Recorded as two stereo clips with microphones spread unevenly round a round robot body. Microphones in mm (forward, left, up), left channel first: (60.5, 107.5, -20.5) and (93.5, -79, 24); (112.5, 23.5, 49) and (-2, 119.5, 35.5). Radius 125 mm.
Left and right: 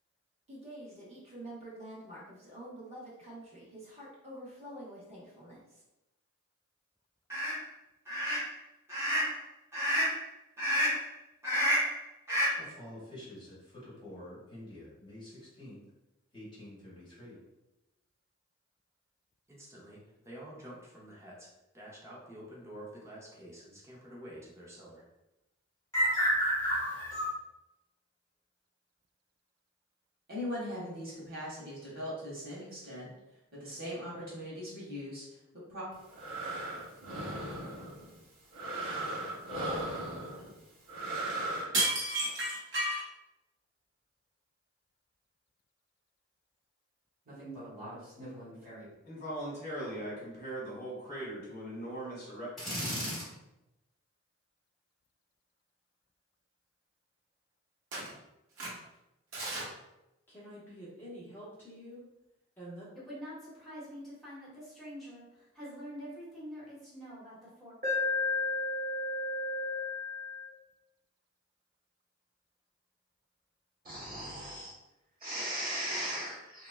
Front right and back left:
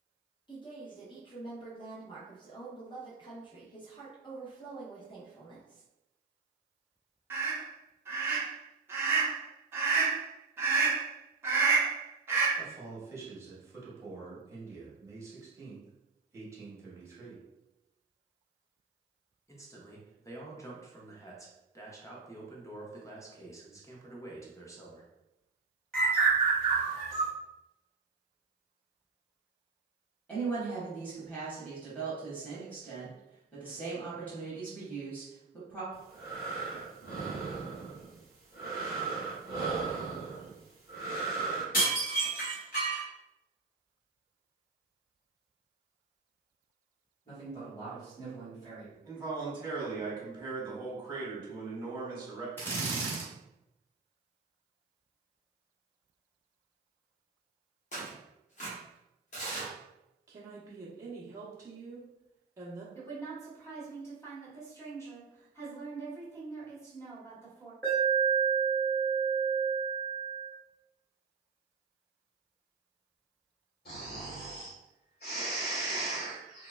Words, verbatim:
He gazed at each remembered landmark of his own beloved country, his heart overflowing with thankfulness. A fall of fishes at Futterpore, India, May sixteenth, eighteen thirty-three. Instantly, they all jumped from the huts, dashed out the open door of the glass case, and scampered away to their cellar. Anyone having these capacities developed to the same extent, with the same opportunities for use, would probably... Nothing but a lot of sniveling fairy. Involuntarily, I compared the whole crater to an enormous eruption. Can I be of any help to you? And the... It would not surprise me to find that the stranger has learned everything there is to know about the fort.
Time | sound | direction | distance
0.5 | a woman speaking | 45° right | 0.7 m
7.3 | a scream | 170° right | 0.8 m
12.6 | a man speaking | 90° left | 1.2 m
19.5 | a man speaking | 10° left | 0.7 m
25.9 | a bird | 55° left | 1.7 m
30.3 | a woman speaking | 120° right | 0.9 m
35.9 | breathing | 85° right | 0.7 m
41.7 | dishes clattering | 60° right | 1.1 m
47.2 | a man speaking | 95° right | 1.5 m
49.0 | a man speaking | 70° left | 1.2 m
52.6 | a drill | 35° left | 1.3 m
57.9 | tearing paper | 80° right | 0.7 m
60.3 | a woman speaking | 125° left | 0.7 m
63.0 | a woman speaking | 30° left | 1.3 m
67.8 | an alarm | 110° right | 1.8 m
73.8 | snoring | 35° right | 1.1 m